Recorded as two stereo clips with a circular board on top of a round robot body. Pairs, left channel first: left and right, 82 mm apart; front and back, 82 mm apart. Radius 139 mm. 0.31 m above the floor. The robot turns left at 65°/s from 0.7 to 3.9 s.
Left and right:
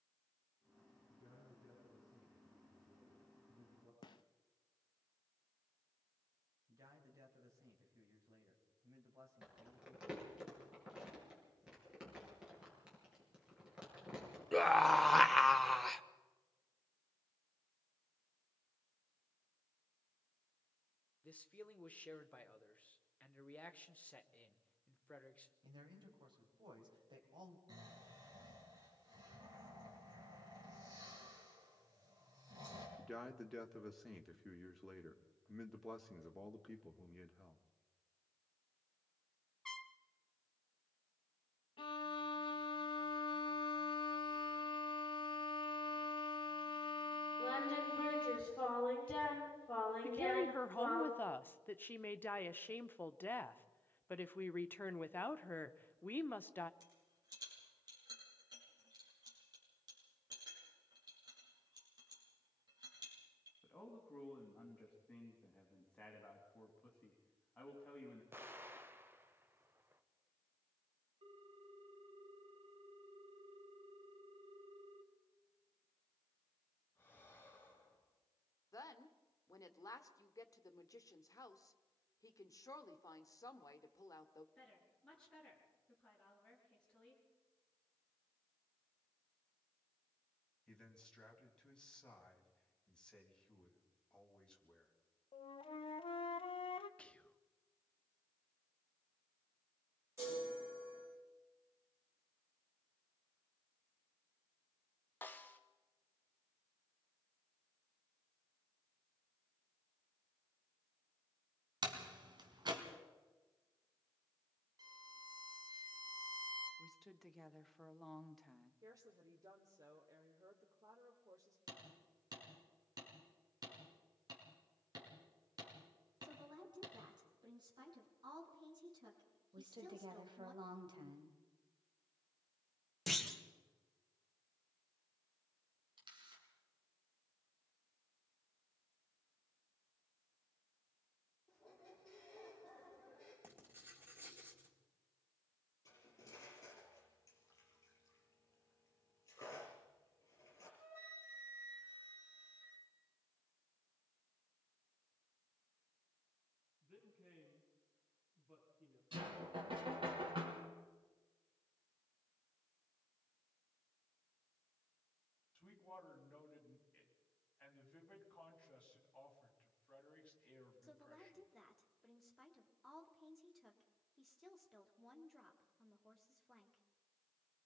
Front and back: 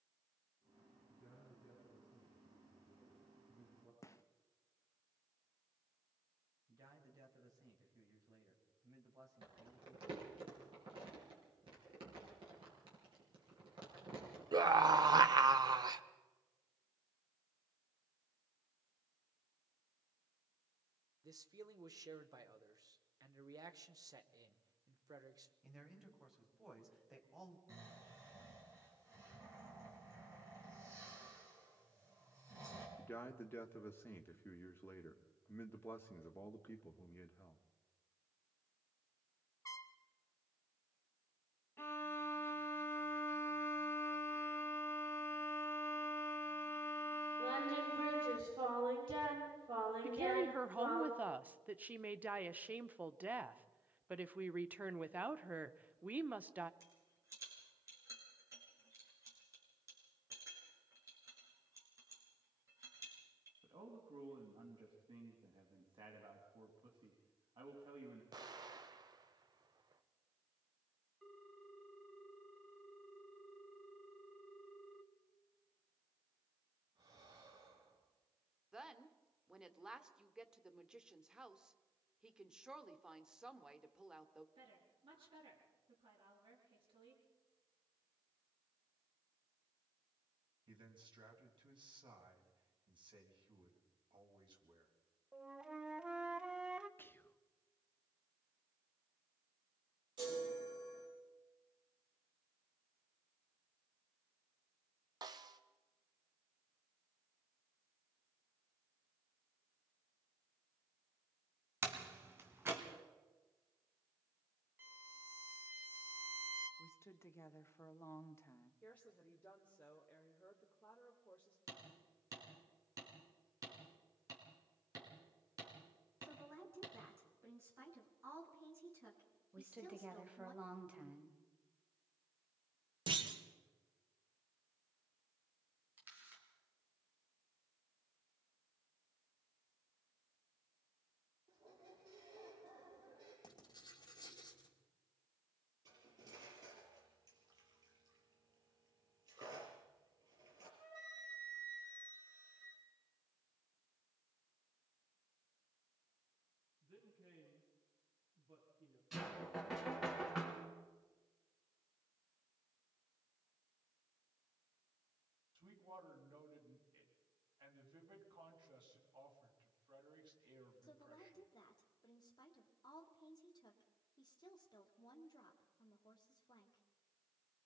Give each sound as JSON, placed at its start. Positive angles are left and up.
{"t": 1.1, "sound": "a man speaking", "azimuth_deg": 60, "distance_m": 8.0}
{"t": 4.0, "sound": "a gunshot", "azimuth_deg": 55, "distance_m": 0.7}
{"t": 6.7, "sound": "a man speaking", "azimuth_deg": -140, "distance_m": 4.0}
{"t": 9.4, "sound": "crumpling", "azimuth_deg": -170, "distance_m": 7.0}
{"t": 14.5, "sound": "a scream", "azimuth_deg": 175, "distance_m": 1.2}
{"t": 21.2, "sound": "a man speaking", "azimuth_deg": 160, "distance_m": 1.3}
{"t": 25.6, "sound": "a man speaking", "azimuth_deg": -95, "distance_m": 3.5}
{"t": 27.7, "sound": "snoring", "azimuth_deg": -130, "distance_m": 6.5}
{"t": 33.0, "sound": "a man speaking", "azimuth_deg": 0, "distance_m": 1.5}
{"t": 39.6, "sound": "a trumpet", "azimuth_deg": 10, "distance_m": 0.9}
{"t": 41.8, "sound": "a violin", "azimuth_deg": 65, "distance_m": 0.7}
{"t": 47.4, "sound": "singing", "azimuth_deg": 160, "distance_m": 7.0}
{"t": 50.0, "sound": "a woman speaking", "azimuth_deg": 130, "distance_m": 0.9}
{"t": 56.8, "sound": "a rattle", "azimuth_deg": -125, "distance_m": 7.0}
{"t": 63.6, "sound": "a man speaking", "azimuth_deg": 165, "distance_m": 3.5}
{"t": 68.3, "sound": "an explosion", "azimuth_deg": -150, "distance_m": 1.3}
{"t": 71.2, "sound": "a ringtone", "azimuth_deg": -85, "distance_m": 1.6}
{"t": 77.0, "sound": "breathing", "azimuth_deg": 150, "distance_m": 9.0}
{"t": 78.7, "sound": "a woman speaking", "azimuth_deg": 105, "distance_m": 1.7}
{"t": 84.5, "sound": "a woman speaking", "azimuth_deg": 170, "distance_m": 7.0}
{"t": 90.7, "sound": "a man speaking", "azimuth_deg": 170, "distance_m": 4.0}
{"t": 95.3, "sound": "a flute", "azimuth_deg": 100, "distance_m": 0.5}
{"t": 97.0, "sound": "whispering", "azimuth_deg": 30, "distance_m": 1.0}
{"t": 100.2, "sound": "a chime", "azimuth_deg": -145, "distance_m": 8.5}
{"t": 105.2, "sound": "a snare drum", "azimuth_deg": 155, "distance_m": 1.3}
{"t": 111.8, "sound": "a door slam", "azimuth_deg": -120, "distance_m": 2.5}
{"t": 114.8, "sound": "a violin", "azimuth_deg": -115, "distance_m": 3.5}
{"t": 116.8, "sound": "a woman speaking", "azimuth_deg": 0, "distance_m": 1.5}
{"t": 118.8, "sound": "a woman speaking", "azimuth_deg": -65, "distance_m": 1.9}
{"t": 121.7, "sound": "hammering", "azimuth_deg": -130, "distance_m": 5.5}
{"t": 126.2, "sound": "a woman speaking", "azimuth_deg": -120, "distance_m": 5.5}
{"t": 129.5, "sound": "a woman speaking", "azimuth_deg": -105, "distance_m": 2.5}
{"t": 133.1, "sound": "a clunk", "azimuth_deg": 175, "distance_m": 1.8}
{"t": 136.0, "sound": "a camera shutter", "azimuth_deg": -110, "distance_m": 3.5}
{"t": 141.5, "sound": "a squeak", "azimuth_deg": 165, "distance_m": 10.0}
{"t": 143.4, "sound": "writing", "azimuth_deg": -30, "distance_m": 2.5}
{"t": 145.8, "sound": "cutlery clinking", "azimuth_deg": 140, "distance_m": 5.0}
{"t": 150.8, "sound": "a flute", "azimuth_deg": -150, "distance_m": 10.0}
{"t": 156.8, "sound": "a man speaking", "azimuth_deg": -170, "distance_m": 5.0}
{"t": 159.1, "sound": "knocking", "azimuth_deg": -90, "distance_m": 3.5}
{"t": 165.6, "sound": "a man speaking", "azimuth_deg": 165, "distance_m": 4.5}
{"t": 170.8, "sound": "a woman speaking", "azimuth_deg": 0, "distance_m": 1.9}